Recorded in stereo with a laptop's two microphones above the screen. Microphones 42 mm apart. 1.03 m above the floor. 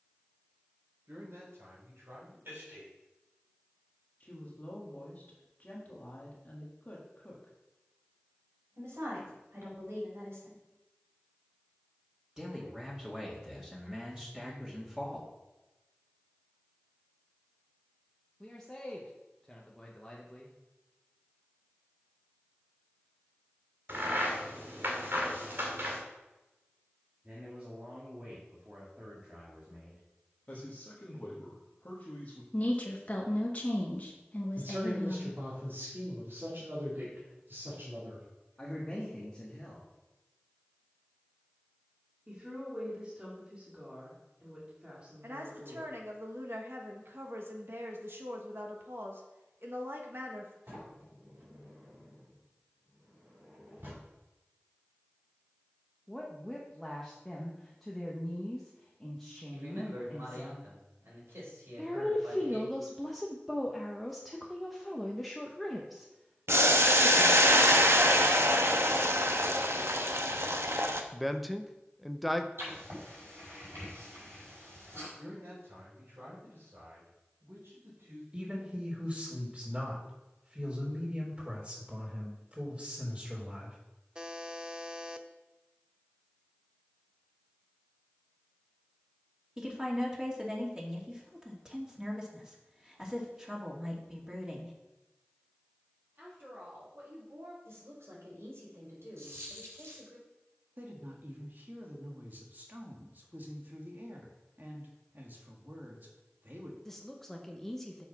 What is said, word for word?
She was low-voiced, gentle-eyed, and a good cook. And besides, I don't believe in medicine. Dilly raps away at this, and the man staggers and falls. "We are saved!" shouted the boy delightedly. Then there was a long wait before a third try was made. As his second labor, Hercules was... Nature felt no change, and was Concerning ever Mister Bopham's scheme of such another date to such another. I've heard many things and tell. He threw away the stump of his cigar, and went to fasten the And as the door. turning of the lunar heaven covers and bears the shores without a pause, in the like manner... What whip-lashed them to their knees in shame? He remembered Mariamne, and the kiss he had Verily heard by feel the those blessed bow arrows tickling a fellow in the short ribs. Bentinck and Dyke. During that time he tried to decide which of the two... Even he who sleeps not feels a medium press upon him, full of sinister life. He could find no trace of anything, yet he felt a tense nervousness, as if trouble might be brooding. After all, what you bore... This looks like an easy thing to do, but it takes a great... They did not even hear the noise of stones whizzing through the air, and as for words, they would... This looks like an easy thing.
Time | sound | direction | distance
1.1 | a man speaking | 80° right | 4 m
2.5 | a man speaking | 60° right (ahead or behind) | 4 m
4.2 | a woman speaking | 40° left (ahead or behind) | 1.6 m
8.8 | a woman speaking | 85° right | 4.5 m
12.4 | a man speaking | 15° right (ahead or behind) | 2 m
18.4 | a man speaking | 10° left (ahead or behind) | 0.9 m
23.9 | a crack | 60° right (ahead or behind) | 1.7 m
27.2 | a man speaking | 35° right (ahead or behind) | 1.7 m
30.5 | a man speaking | 40° left (ahead or behind) | 1.5 m
32.5 | a woman speaking | 35° left (ahead or behind) | 1.1 m
34.6 | a man speaking | 60° right (ahead or behind) | 3 m
38.6 | a man speaking | 20° left (ahead or behind) | 1.5 m
42.3 | a woman speaking | 25° right (ahead or behind) | 1.9 m
45.2 | a woman speaking | 65° right (ahead or behind) | 1.5 m
50.7 | a sliding door | 55° right (ahead or behind) | 3.5 m
56.1 | a woman speaking | 5° left (ahead or behind) | 1.0 m
59.5 | a man speaking | 75° right (ahead or behind) | 5 m
61.8 | a woman speaking | centre (ahead or behind) | 0.7 m
66.5 | boiling | 80° right | 0.8 m
71.1 | a man speaking | centre (ahead or behind) | 0.5 m
72.6 | writing | 80° right | 5 m
75.2 | a man speaking | 85° right | 3.5 m
78.3 | a man speaking | 30° right (ahead or behind) | 3.5 m
84.2 | a buzzer | 20° right (ahead or behind) | 0.6 m
89.6 | a woman speaking | 20° right (ahead or behind) | 2.5 m
96.2 | a woman speaking | 60° right (ahead or behind) | 3 m
97.7 | a woman speaking | 80° right | 4.5 m
99.2 | a dropped coin | 80° right | 4 m
100.8 | a woman speaking | 45° right (ahead or behind) | 1.6 m
106.8 | a woman speaking | 5° left (ahead or behind) | 1.0 m